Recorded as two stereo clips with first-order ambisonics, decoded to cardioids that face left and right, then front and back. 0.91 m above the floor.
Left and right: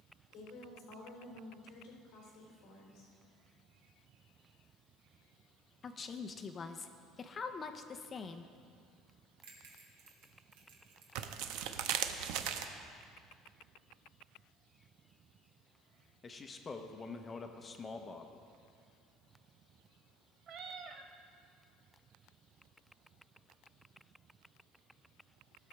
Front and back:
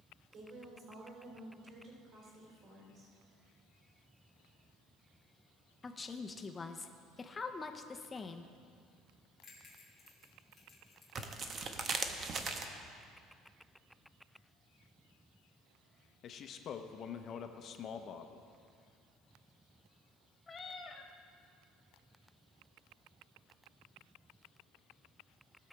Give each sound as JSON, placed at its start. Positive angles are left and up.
{"t": 0.3, "sound": "a woman speaking", "azimuth_deg": 140, "distance_m": 3.5}
{"t": 5.8, "sound": "a woman speaking", "azimuth_deg": 55, "distance_m": 0.5}
{"t": 9.4, "sound": "a bell", "azimuth_deg": -80, "distance_m": 2.5}
{"t": 11.2, "sound": "tearing paper", "azimuth_deg": -115, "distance_m": 0.6}
{"t": 16.2, "sound": "a man speaking", "azimuth_deg": 25, "distance_m": 0.7}
{"t": 20.5, "sound": "a cat meowing", "azimuth_deg": -65, "distance_m": 0.8}